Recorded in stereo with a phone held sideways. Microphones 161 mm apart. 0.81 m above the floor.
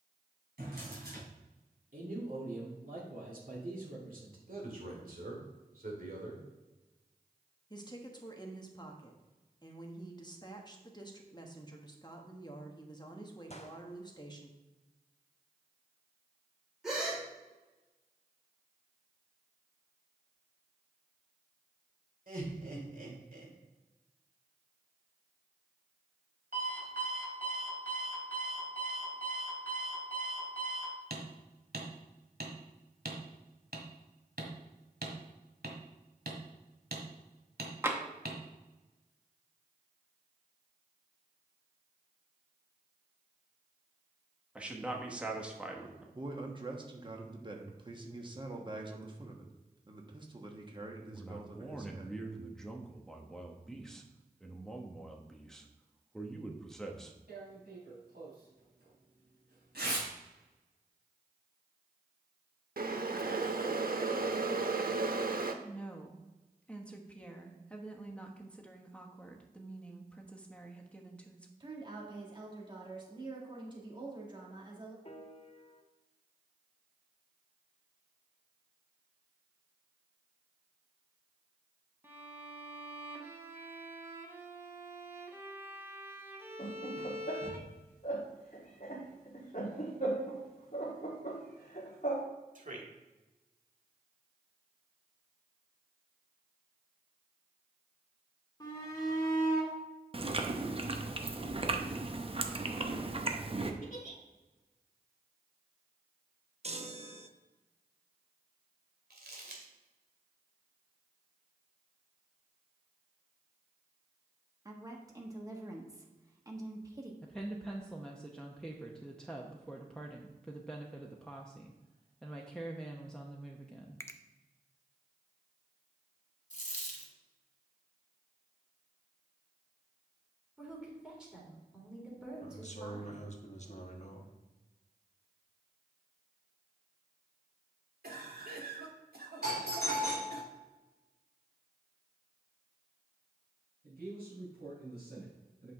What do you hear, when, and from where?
0.6 s a drawer: 85° right, 3.5 m
1.9 s a man speaking: 60° right (ahead or behind), 2.5 m
4.5 s a man speaking: 65° right (ahead or behind), 2.5 m
7.7 s a woman speaking: 25° left (ahead or behind), 1.2 m
13.5 s a gunshot: 40° left (ahead or behind), 0.8 m
16.8 s a gasp: 5° right (ahead or behind), 2.5 m
22.3 s laughter: 60° right (ahead or behind), 2.5 m
26.5 s an alarm clock: 65° right (ahead or behind), 3 m
31.1 s hammering: 70° right (ahead or behind), 1.4 m
37.8 s tapping: 15° right (ahead or behind), 0.8 m
44.5 s a man speaking: 5° right (ahead or behind), 1.3 m
46.1 s a man speaking: 30° right (ahead or behind), 1.2 m
51.1 s a man speaking: 5° left (ahead or behind), 1.1 m
57.3 s tearing paper: 85° right, 3.5 m
62.8 s boiling: 65° right (ahead or behind), 0.7 m
65.6 s a woman speaking: 10° left (ahead or behind), 1.1 m
71.6 s a woman speaking: 30° right (ahead or behind), 1.9 m
75.0 s a piano: 40° left (ahead or behind), 0.7 m
82.0 s a violin: 15° right (ahead or behind), 1.0 m
86.6 s laughter: 50° left (ahead or behind), 1.6 m
92.5 s a man speaking: 55° right (ahead or behind), 1.6 m
98.6 s a shout: 25° left (ahead or behind), 1.9 m
100.1 s chewing: 35° right (ahead or behind), 0.7 m
103.8 s a giggle: 50° left (ahead or behind), 1.7 m
106.6 s a chime: 40° right (ahead or behind), 0.7 m
109.1 s crumpling: 75° right (ahead or behind), 2.0 m
114.7 s a woman speaking: 20° right (ahead or behind), 1.4 m
117.2 s a woman speaking: 5° left (ahead or behind), 0.7 m
124.0 s a finger snap: 15° left (ahead or behind), 0.5 m
126.5 s a dropped coin: 50° left (ahead or behind), 1.4 m
130.6 s a woman speaking: 5° right (ahead or behind), 3 m
132.4 s a man speaking: 45° left (ahead or behind), 1.2 m
138.0 s a cough: 70° right (ahead or behind), 1.8 m
139.4 s a doorbell: 70° right (ahead or behind), 3.5 m
143.8 s a man speaking: 85° right, 4 m